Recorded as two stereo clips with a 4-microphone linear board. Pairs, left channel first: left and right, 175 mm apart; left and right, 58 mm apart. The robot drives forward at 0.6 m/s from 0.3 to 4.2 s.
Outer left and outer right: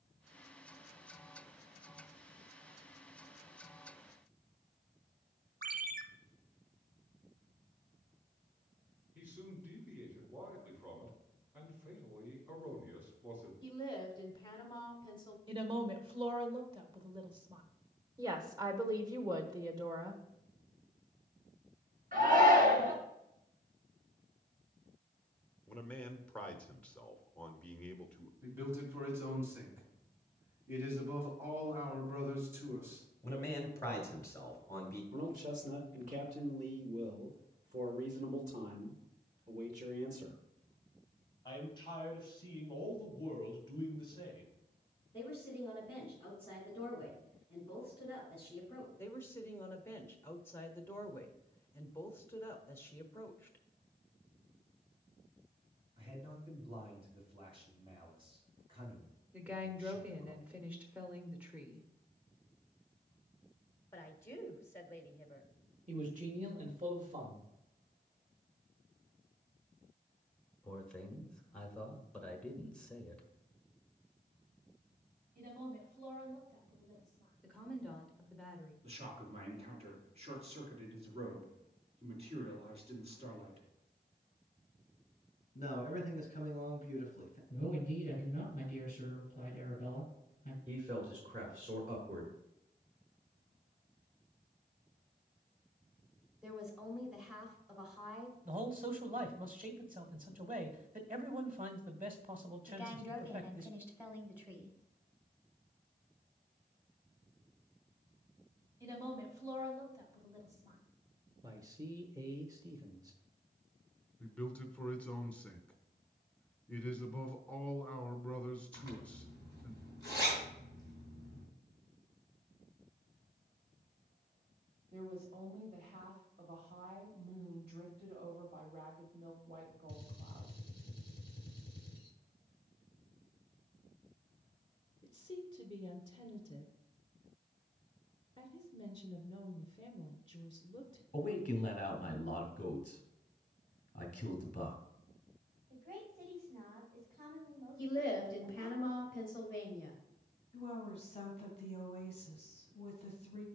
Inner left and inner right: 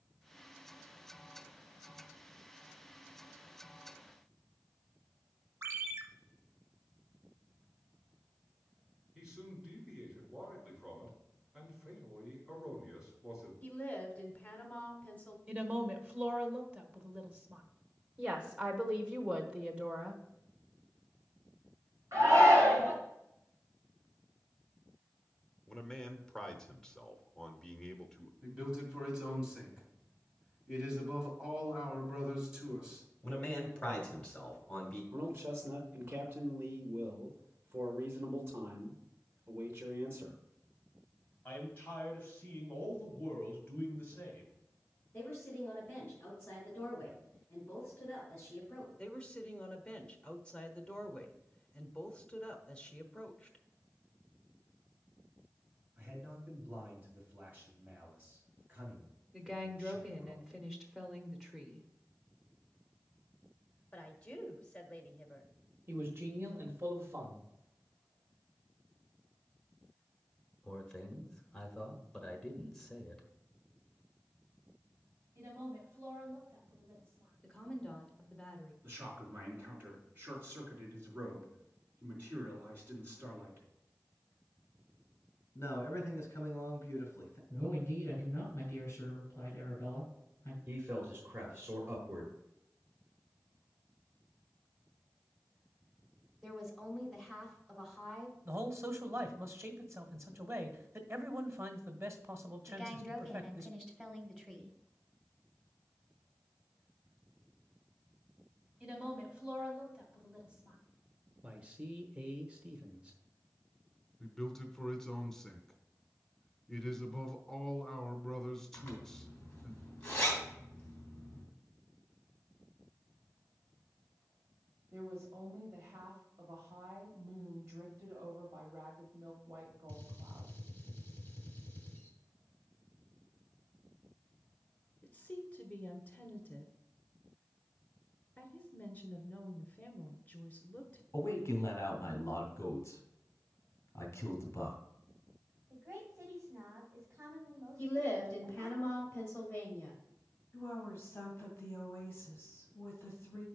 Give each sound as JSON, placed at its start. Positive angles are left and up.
{"t": 5.6, "sound": "a ringtone", "side_deg": -55, "distance_m": 1.0}
{"t": 9.2, "sound": "a man speaking", "side_deg": -10, "distance_m": 3.0}
{"t": 13.6, "sound": "a woman speaking", "side_deg": 25, "distance_m": 1.1}
{"t": 15.5, "sound": "a woman speaking", "side_deg": -30, "distance_m": 1.0}
{"t": 18.2, "sound": "a woman speaking", "side_deg": -20, "distance_m": 1.0}
{"t": 22.1, "sound": "a shout", "side_deg": -55, "distance_m": 3.5}
{"t": 25.7, "sound": "a man speaking", "side_deg": 10, "distance_m": 0.8}
{"t": 28.4, "sound": "a man speaking", "side_deg": -15, "distance_m": 3.0}
{"t": 33.2, "sound": "a man speaking", "side_deg": 15, "distance_m": 2.5}
{"t": 35.1, "sound": "a man speaking", "side_deg": -45, "distance_m": 1.0}
{"t": 41.5, "sound": "a man speaking", "side_deg": 25, "distance_m": 2.5}
{"t": 45.1, "sound": "a woman speaking", "side_deg": 20, "distance_m": 3.0}
{"t": 49.0, "sound": "a woman speaking", "side_deg": 15, "distance_m": 1.0}
{"t": 56.0, "sound": "a man speaking", "side_deg": -30, "distance_m": 3.0}
{"t": 59.3, "sound": "a woman speaking", "side_deg": -10, "distance_m": 1.2}
{"t": 63.9, "sound": "a woman speaking", "side_deg": 15, "distance_m": 1.1}
{"t": 65.9, "sound": "a man speaking", "side_deg": -45, "distance_m": 1.2}
{"t": 70.6, "sound": "a man speaking", "side_deg": 5, "distance_m": 1.5}
{"t": 75.3, "sound": "a woman speaking", "side_deg": -60, "distance_m": 2.0}
{"t": 77.4, "sound": "a woman speaking", "side_deg": 5, "distance_m": 1.0}
{"t": 78.8, "sound": "a man speaking", "side_deg": -35, "distance_m": 3.5}
{"t": 85.5, "sound": "a man speaking", "side_deg": 45, "distance_m": 2.5}
{"t": 87.5, "sound": "a man speaking", "side_deg": 45, "distance_m": 2.5}
{"t": 90.7, "sound": "a man speaking", "side_deg": -45, "distance_m": 1.6}
{"t": 96.4, "sound": "a woman speaking", "side_deg": -5, "distance_m": 1.8}
{"t": 98.5, "sound": "a man speaking", "side_deg": -50, "distance_m": 1.4}
{"t": 102.7, "sound": "a woman speaking", "side_deg": -10, "distance_m": 1.0}
{"t": 108.8, "sound": "a woman speaking", "side_deg": -20, "distance_m": 2.5}
{"t": 111.4, "sound": "a man speaking", "side_deg": -20, "distance_m": 0.9}
{"t": 114.2, "sound": "a man speaking", "side_deg": 5, "distance_m": 0.9}
{"t": 118.7, "sound": "a zipper", "side_deg": 20, "distance_m": 3.0}
{"t": 124.9, "sound": "a woman speaking", "side_deg": -50, "distance_m": 1.6}
{"t": 129.9, "sound": "a gunshot", "side_deg": 30, "distance_m": 1.1}
{"t": 135.0, "sound": "a woman speaking", "side_deg": 25, "distance_m": 1.4}
{"t": 141.1, "sound": "a man speaking", "side_deg": 45, "distance_m": 1.8}
{"t": 145.7, "sound": "a woman speaking", "side_deg": -50, "distance_m": 2.0}
{"t": 147.8, "sound": "a woman speaking", "side_deg": 25, "distance_m": 2.0}
{"t": 150.5, "sound": "a woman speaking", "side_deg": 40, "distance_m": 2.5}